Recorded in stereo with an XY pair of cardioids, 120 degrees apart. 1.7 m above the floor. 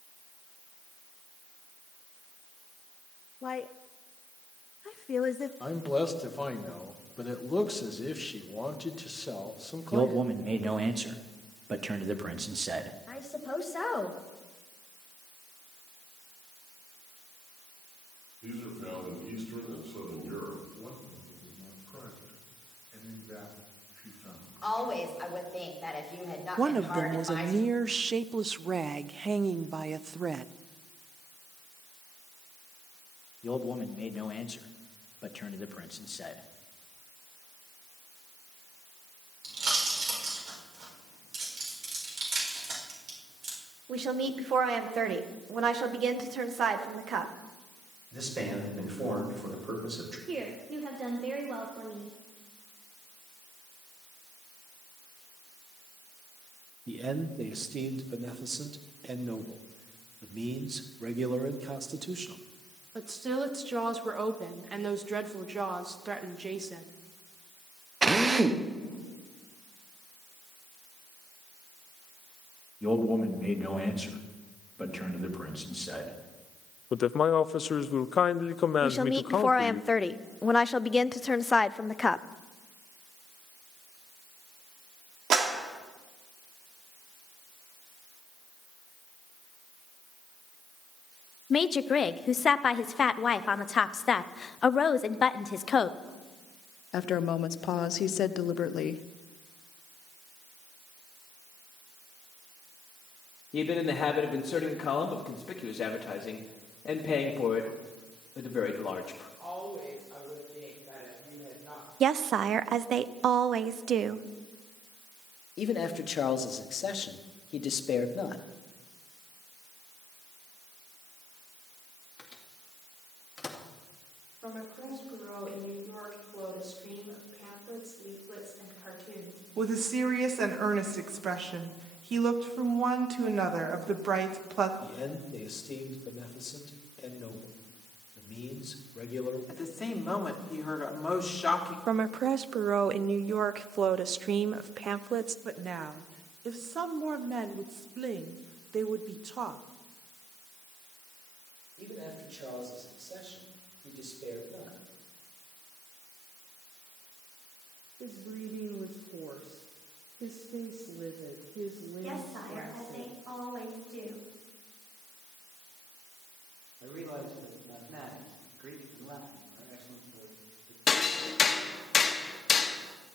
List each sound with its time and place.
3.4 s a woman speaking: 35° left, 0.5 m
5.6 s a man speaking: 10° left, 1.8 m
9.9 s a man speaking: 30° right, 1.1 m
13.1 s a woman speaking: 15° left, 2 m
18.4 s a man speaking: 50° right, 7.5 m
20.7 s a man speaking: 20° right, 7 m
24.6 s a woman speaking: 10° left, 5.5 m
26.6 s a woman speaking: 30° right, 0.6 m
33.4 s a man speaking: 30° left, 1.5 m
39.4 s a pop: 55° right, 6.5 m
43.9 s a woman speaking: 55° right, 1.7 m
48.1 s a man speaking: 35° right, 7.5 m
50.3 s a woman speaking: 40° right, 1.8 m
56.9 s a man speaking: 30° right, 1.5 m
63.0 s a woman speaking: 30° right, 1.7 m
68.0 s a drill: 25° right, 1.2 m
72.8 s a man speaking: straight ahead, 3.5 m
76.9 s a man speaking: 45° left, 0.5 m
78.8 s a woman speaking: 20° left, 0.5 m
85.3 s a clap: 60° right, 3 m
91.5 s a woman speaking: 35° left, 0.7 m
96.9 s a woman speaking: 65° left, 0.8 m
103.5 s a man speaking: 40° left, 1.5 m
109.4 s a woman speaking: 35° right, 5.5 m
112.0 s a woman speaking: 55° right, 0.7 m
115.6 s a man speaking: 50° left, 1.4 m
122.2 s a microwave: 20° left, 2.5 m
124.4 s a woman speaking: 30° right, 6.5 m
129.6 s a woman speaking: 55° right, 2 m
134.8 s a man speaking: 40° left, 2 m
139.5 s a woman speaking: 15° left, 3 m
141.9 s a woman speaking: 50° right, 0.8 m
145.4 s a woman speaking: 45° right, 1.2 m
151.8 s a man speaking: 55° right, 6 m
158.0 s a woman speaking: 60° right, 1.6 m
162.0 s a woman speaking: 60° right, 9 m
166.8 s a man speaking: 65° right, 4.5 m
170.9 s hammering: 35° left, 1.8 m